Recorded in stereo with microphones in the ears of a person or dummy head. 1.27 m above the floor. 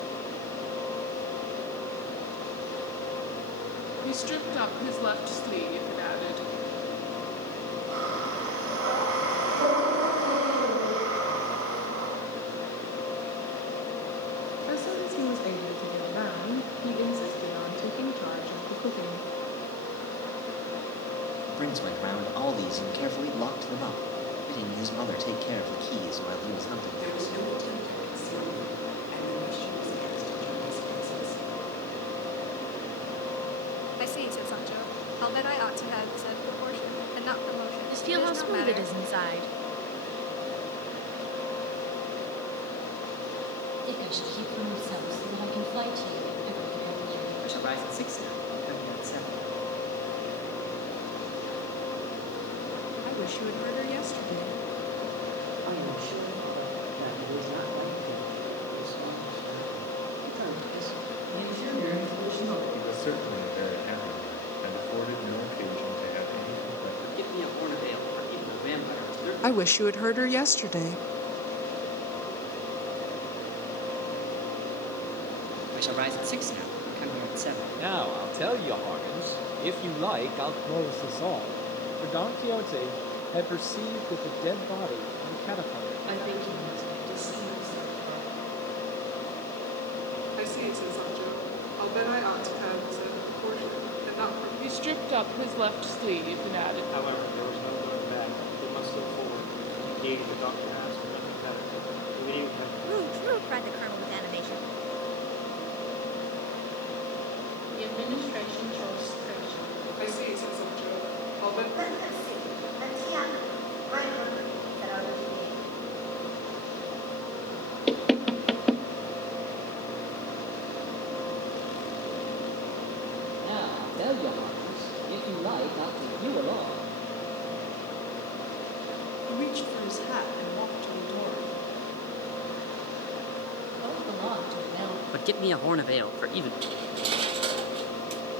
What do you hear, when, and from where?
4.0 s a woman speaking: 85° left, 3 m; by 6.5 s 60° left (ahead or behind), 3.5 m
7.9 s breathing: 85° right, 7.5 m
14.7 s a woman speaking: 75° left (ahead or behind), 2 m
21.5 s a man speaking: 25° left (ahead or behind), 2.5 m
27.0 s a woman speaking: 85° left, 10 m
34.0 s a woman speaking: 70° left (ahead or behind), 1.2 m
37.9 s a woman speaking: 55° right (ahead or behind), 0.7 m
43.9 s a woman speaking: 25° right (ahead or behind), 8 m
47.4 s a man speaking: 60° left (ahead or behind), 2.5 m
53.0 s a woman speaking: 55° left (ahead or behind), 1.2 m
55.6 s a man speaking: 70° right (ahead or behind), 2.5 m
61.3 s a man speaking: 10° right (ahead or behind), 10 m
62.7 s a man speaking: 50° left (ahead or behind), 2.5 m
67.0 s a man speaking: 50° left (ahead or behind), 4 m
69.4 s a woman speaking: 20° left (ahead or behind), 0.5 m
75.8 s a man speaking: 50° right (ahead or behind), 2 m
77.8 s a man speaking: 10° right (ahead or behind), 1.3 m
80.7 s a man speaking: 20° left (ahead or behind), 0.9 m
86.1 s a woman speaking: 35° right (ahead or behind), 7.5 m
90.4 s a woman speaking: 85° right, 4.5 m
94.6 s a woman speaking: 35° right (ahead or behind), 1.4 m
96.9 s a man speaking: 30° left (ahead or behind), 3 m
102.9 s a woman speaking: 60° right (ahead or behind), 0.5 m
107.7 s a woman speaking: 5° right (ahead or behind), 5 m
110.0 s a woman speaking: 65° left (ahead or behind), 4.5 m
111.8 s a woman speaking: 20° right (ahead or behind), 7.5 m
117.9 s knocking: centre (ahead or behind), 0.9 m
123.4 s a man speaking: 40° right (ahead or behind), 2 m
129.3 s a woman speaking: 70° left (ahead or behind), 2.5 m
133.8 s a woman speaking: 25° right (ahead or behind), 8 m
135.1 s a man speaking: 85° left, 0.6 m
136.6 s cutlery clinking: 25° right (ahead or behind), 0.8 m